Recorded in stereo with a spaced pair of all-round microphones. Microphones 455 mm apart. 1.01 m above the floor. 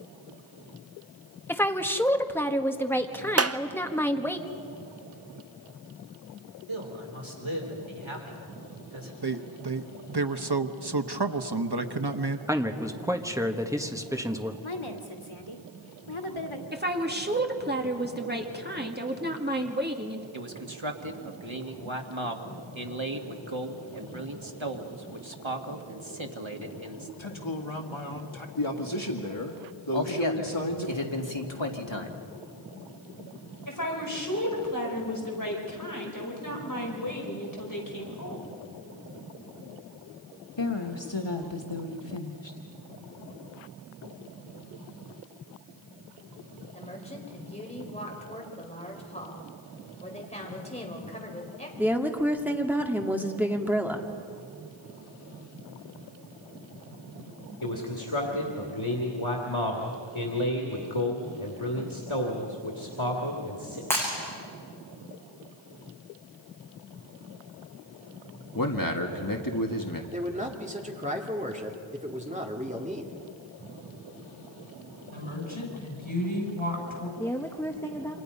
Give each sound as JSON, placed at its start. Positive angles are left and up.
{"t": 1.5, "sound": "a woman speaking", "side_deg": 5, "distance_m": 1.2}
{"t": 3.4, "sound": "a clap", "side_deg": -30, "distance_m": 0.6}
{"t": 6.7, "sound": "a man speaking", "side_deg": -70, "distance_m": 4.0}
{"t": 9.2, "sound": "a man speaking", "side_deg": -55, "distance_m": 1.1}
{"t": 12.5, "sound": "a man speaking", "side_deg": -5, "distance_m": 1.4}
{"t": 14.6, "sound": "a woman speaking", "side_deg": 80, "distance_m": 2.5}
{"t": 16.7, "sound": "a woman speaking", "side_deg": -20, "distance_m": 2.0}
{"t": 20.3, "sound": "a man speaking", "side_deg": -75, "distance_m": 2.0}
{"t": 27.2, "sound": "a man speaking", "side_deg": 75, "distance_m": 2.5}
{"t": 28.6, "sound": "a man speaking", "side_deg": 75, "distance_m": 2.0}
{"t": 29.9, "sound": "a man speaking", "side_deg": 65, "distance_m": 2.5}
{"t": 33.7, "sound": "a woman speaking", "side_deg": 45, "distance_m": 5.0}
{"t": 40.6, "sound": "a woman speaking", "side_deg": 65, "distance_m": 1.6}
{"t": 46.7, "sound": "a woman speaking", "side_deg": 15, "distance_m": 4.0}
{"t": 51.8, "sound": "a woman speaking", "side_deg": -5, "distance_m": 1.7}
{"t": 57.6, "sound": "a man speaking", "side_deg": 75, "distance_m": 2.5}
{"t": 63.9, "sound": "breaking glass", "side_deg": 5, "distance_m": 8.5}
{"t": 68.5, "sound": "a man speaking", "side_deg": 45, "distance_m": 1.9}
{"t": 70.1, "sound": "a man speaking", "side_deg": -15, "distance_m": 2.5}
{"t": 75.1, "sound": "a woman speaking", "side_deg": 80, "distance_m": 7.0}
{"t": 77.2, "sound": "a woman speaking", "side_deg": 5, "distance_m": 1.0}